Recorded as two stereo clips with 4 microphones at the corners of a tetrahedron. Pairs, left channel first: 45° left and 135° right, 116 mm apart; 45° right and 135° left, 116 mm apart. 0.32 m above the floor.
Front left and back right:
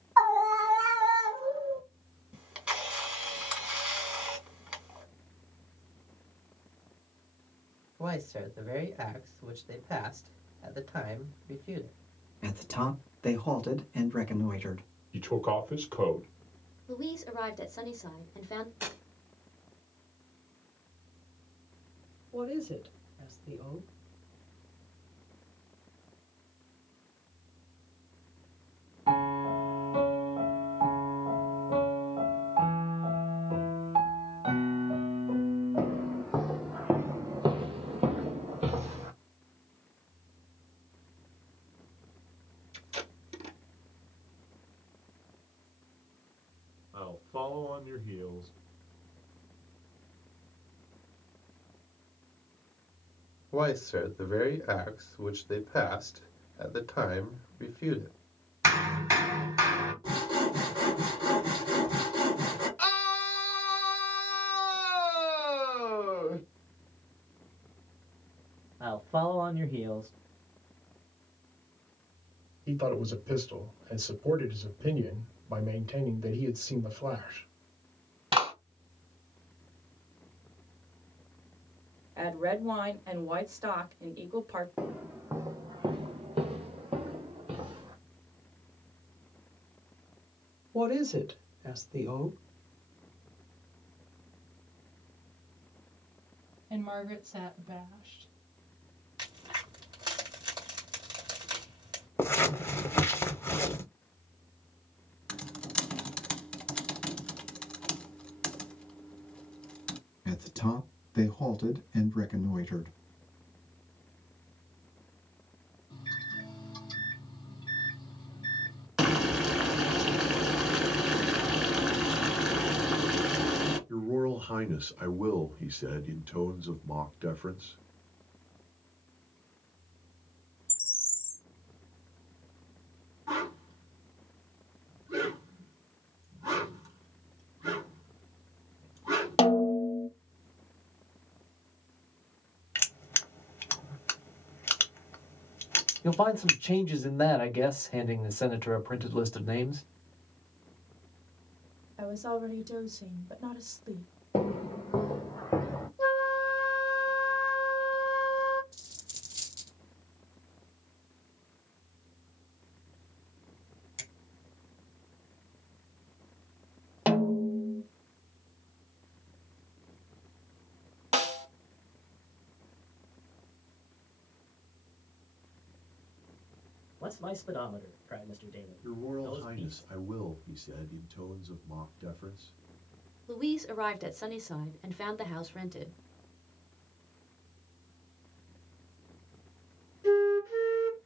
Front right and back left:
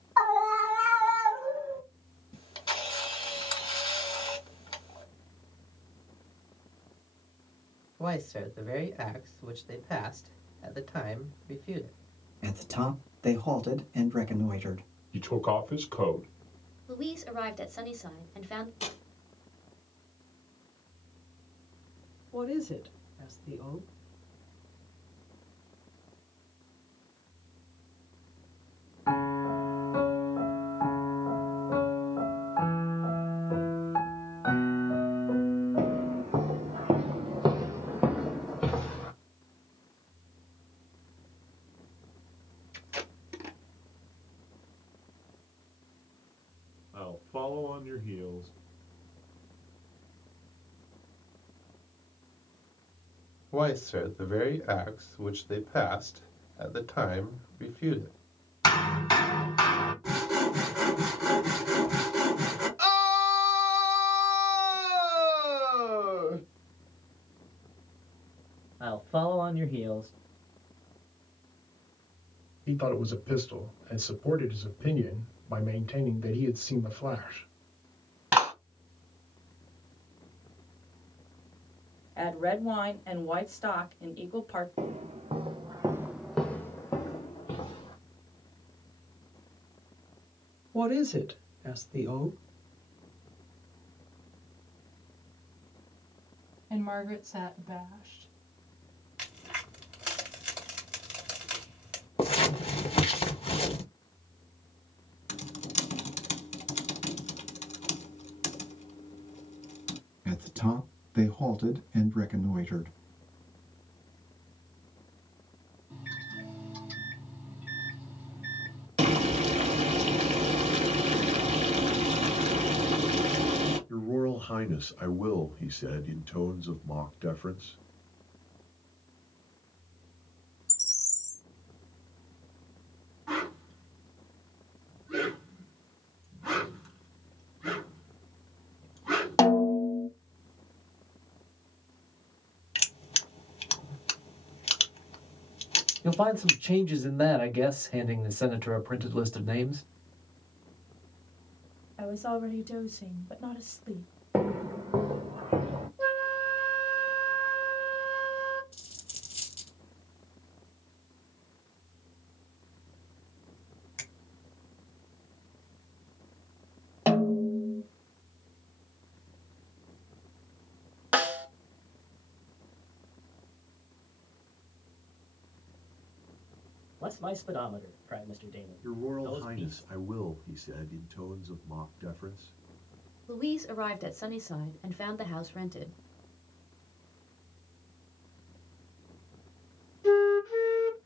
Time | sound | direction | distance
0.2 | a scream | 170° right | 0.9 m
2.3 | a camera shutter | 60° right | 1.4 m
8.0 | a man speaking | 130° right | 1.4 m
12.4 | a man speaking | 110° left | 0.9 m
15.1 | a man speaking | 90° right | 1.5 m
16.9 | a woman speaking | 40° left | 1.0 m
18.8 | tearing paper | 65° right | 0.8 m
22.3 | a woman speaking | 145° right | 1.6 m
29.1 | a piano | 105° right | 0.5 m
35.8 | footsteps | 120° left | 1.1 m
42.7 | tape being pulled | 155° right | 0.9 m
46.9 | a man speaking | 165° right | 1.9 m
53.5 | a man speaking | 10° left | 1.1 m
58.6 | hammering | 80° right | 1.5 m
60.0 | sawing | 145° right | 1.9 m
62.8 | a scream | 105° left | 0.9 m
68.8 | a man speaking | 175° right | 1.0 m
72.7 | a man speaking | 105° right | 1.8 m
78.3 | a clap | 155° right | 1.7 m
82.2 | a woman speaking | 90° right | 1.3 m
84.8 | footsteps | 145° left | 0.8 m
90.7 | a woman speaking | 165° right | 1.4 m
96.7 | a woman speaking | 160° right | 1.9 m
99.2 | a crack | 150° right | 1.8 m
102.2 | scissors | 20° right | 0.7 m
105.3 | typing on a keyboard | 35° right | 0.6 m
110.2 | a man speaking | 70° left | 1.6 m
115.9 | a microwave | 65° left | 1.3 m
119.0 | boiling | 140° left | 1.0 m
123.9 | a man speaking | 85° right | 0.8 m
130.7 | a bird | 25° right | 0.6 m
133.3 | a whoosh | 135° right | 1.5 m
139.4 | a snare drum | 15° left | 0.5 m
142.8 | crushing | 25° right | 0.6 m
146.0 | a man speaking | 85° left | 1.4 m
152.0 | a woman speaking | 105° right | 1.1 m
154.3 | footsteps | 55° left | 0.8 m
156.0 | a flute | 65° left | 1.0 m
158.7 | a dropped coin | 80° right | 1.1 m
164.0 | a finger snap | 25° left | 1.3 m
167.1 | a snare drum | 165° left | 0.7 m
171.1 | a snare drum | 150° right | 0.7 m
177.0 | a man speaking | 90° left | 1.6 m
178.8 | a man speaking | 165° right | 1.7 m
183.3 | a woman speaking | 45° right | 0.9 m
190.0 | a flute | 85° right | 1.9 m